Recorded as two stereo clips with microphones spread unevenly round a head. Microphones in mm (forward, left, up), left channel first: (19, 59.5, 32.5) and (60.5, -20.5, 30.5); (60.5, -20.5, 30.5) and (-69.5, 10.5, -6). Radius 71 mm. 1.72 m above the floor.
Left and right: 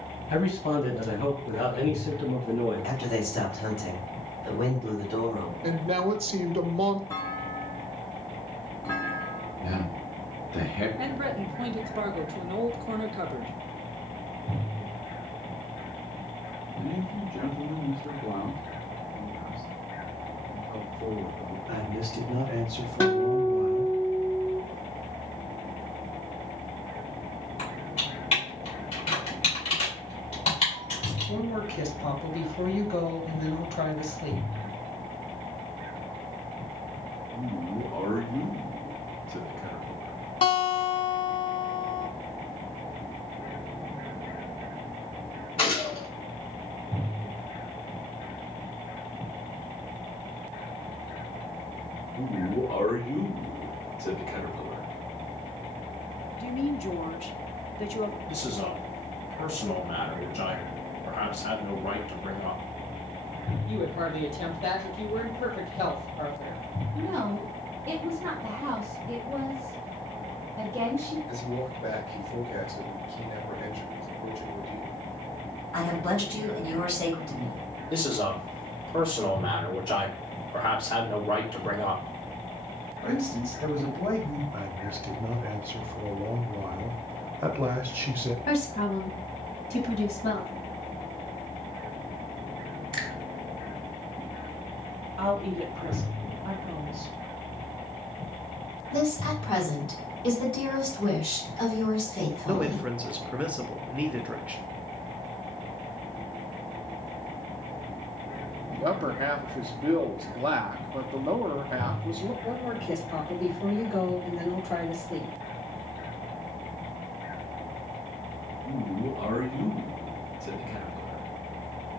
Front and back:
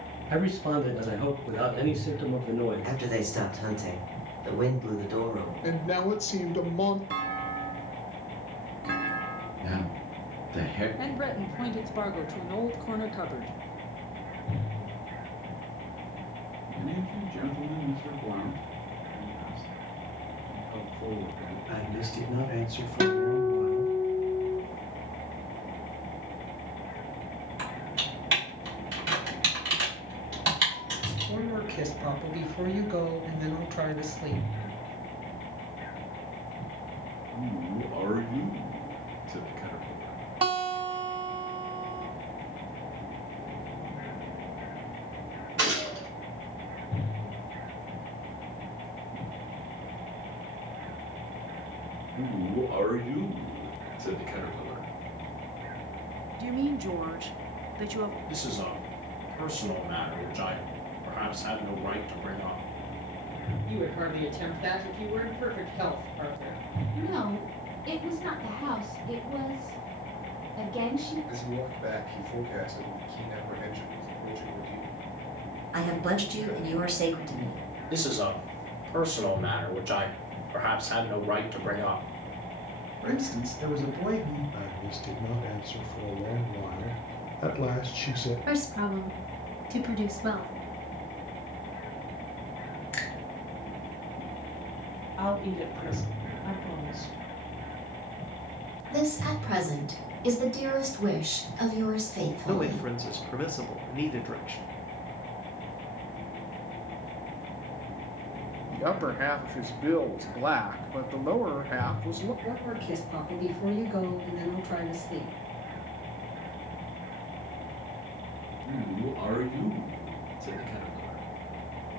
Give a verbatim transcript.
I responded that I hoped without any symptom of the noise. After they stopped hunting, the wind blew the door open. And now it seemed a month. Now, the heck? And Breton pointed Spargo to an old corner cupboard. Any of you gentlemen, Mister Blount? Come forward. Agnes did not answer for a long while. One more kiss, Papa, before you go, and then I'll try to sleep. Who are you? Said the caterpillar. Who are you? Said the caterpillar. Do you mean, George, that you have... This is a personal matter which I perhaps had no right to bring up. You would hardly attempt that if you were in perfect health, Arthur. No, it was not the house. It was... Again, she... As he walked back, he forecasted keen apprehension was approaching ordeal. I have blessed you, and you are sacred to me. This is a personal matter which I perhaps had no right to bring up. For instance, there was a boy who... Agnes did not answer for a long while. At last, she said... First problem, to produce wealth. I'll eat it presently, I promise. This, at present, is the dearest wish of yours faithfully. No inference is permissible in either direction. The upper half of his bill was black, but the lower half was... One more kiss, Papa, before you go, and then I'll try to sleep. Who are you? Said the caterpillar.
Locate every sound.
0.3 s a man speaking: 135° left, 1.6 m; by 2.9 s 150° left, 3 m
2.8 s a man speaking: 160° left, 3 m
5.6 s a woman speaking: 45° right, 0.7 m
7.1 s a clunk: 175° right, 0.7 m
9.6 s a man speaking: 135° left, 3 m
11.0 s a man speaking: 55° right, 0.6 m
16.8 s a man speaking: straight behind, 2 m
21.7 s a man speaking: 145° left, 3 m
23.0 s a guitar: 170° right, 1.4 m
27.6 s typing on a keyboard: 165° left, 3 m
31.3 s a woman speaking: 130° left, 1.1 m
37.4 s a man speaking: 165° right, 1.4 m
40.4 s a guitar: 105° left, 0.9 m
45.6 s a gunshot: 170° left, 3 m
52.1 s a man speaking: 160° left, 2.5 m
56.4 s a woman speaking: 160° left, 0.5 m
58.3 s a man speaking: 150° left, 2.5 m
63.7 s a woman speaking: 130° left, 2.5 m
66.9 s a woman speaking: 135° right, 1.2 m
71.3 s a man speaking: 160° left, 3 m
75.7 s a woman speaking: 175° right, 2.5 m
77.9 s a man speaking: straight behind, 2 m
83.0 s a man speaking: 165° right, 2 m
84.5 s a man speaking: straight ahead, 0.6 m
88.5 s a woman speaking: 135° left, 1.5 m
92.9 s a finger snap: 60° right, 0.8 m
95.2 s a woman speaking: 85° right, 1.1 m
98.9 s a woman speaking: 175° left, 3 m
102.5 s a man speaking: straight ahead, 0.6 m
108.7 s a man speaking: 105° right, 0.5 m
112.4 s a woman speaking: 165° right, 1.8 m
118.7 s a man speaking: 145° left, 3.5 m